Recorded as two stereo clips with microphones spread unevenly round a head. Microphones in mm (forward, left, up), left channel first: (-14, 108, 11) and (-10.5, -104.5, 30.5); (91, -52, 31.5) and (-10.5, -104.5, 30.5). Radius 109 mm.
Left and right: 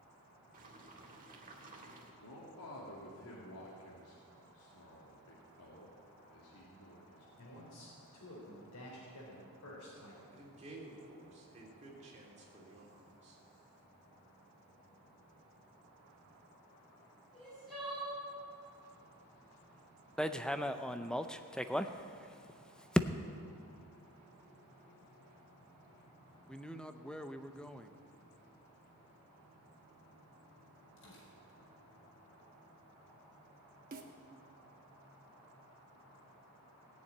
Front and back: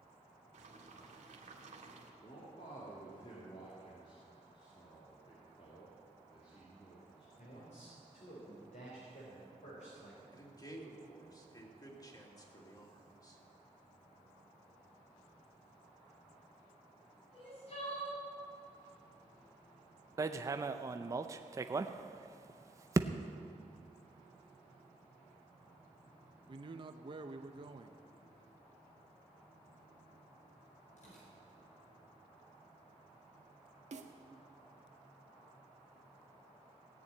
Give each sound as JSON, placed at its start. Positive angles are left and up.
{"t": 0.5, "sound": "boiling", "azimuth_deg": -145, "distance_m": 2.0}
{"t": 2.2, "sound": "a man speaking", "azimuth_deg": 85, "distance_m": 2.5}
{"t": 7.4, "sound": "a man speaking", "azimuth_deg": 65, "distance_m": 3.5}
{"t": 10.3, "sound": "a man speaking", "azimuth_deg": -30, "distance_m": 3.0}
{"t": 17.3, "sound": "crying", "azimuth_deg": 0, "distance_m": 7.5}
{"t": 20.2, "sound": "hammering", "azimuth_deg": 170, "distance_m": 0.5}
{"t": 26.5, "sound": "a man speaking", "azimuth_deg": 170, "distance_m": 0.8}
{"t": 31.0, "sound": "tearing paper", "azimuth_deg": 55, "distance_m": 5.0}
{"t": 33.9, "sound": "a snare drum", "azimuth_deg": -140, "distance_m": 1.3}